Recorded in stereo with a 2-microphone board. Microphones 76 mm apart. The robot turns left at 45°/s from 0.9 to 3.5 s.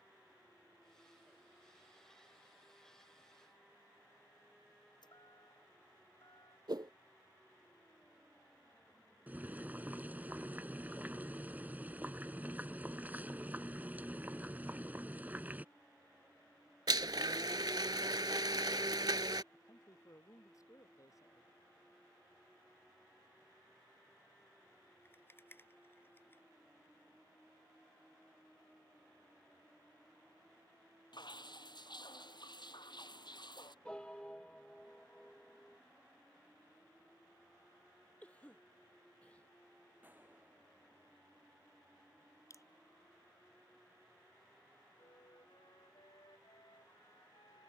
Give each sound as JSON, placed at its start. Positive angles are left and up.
{"t": 5.0, "sound": "a chime", "side_deg": 75}
{"t": 6.7, "sound": "a whoosh", "side_deg": -65}
{"t": 9.3, "sound": "boiling", "side_deg": -20}
{"t": 16.9, "sound": "a blender", "side_deg": -65}
{"t": 19.5, "sound": "a man speaking", "side_deg": 45}
{"t": 25.1, "sound": "a rattle", "side_deg": 30}
{"t": 31.1, "sound": "dripping", "side_deg": 75}
{"t": 33.9, "sound": "a piano", "side_deg": 10}
{"t": 38.2, "sound": "a cough", "side_deg": 15}
{"t": 40.0, "sound": "a gunshot", "side_deg": -25}
{"t": 42.5, "sound": "dripping", "side_deg": 45}
{"t": 45.0, "sound": "a flute", "side_deg": 80}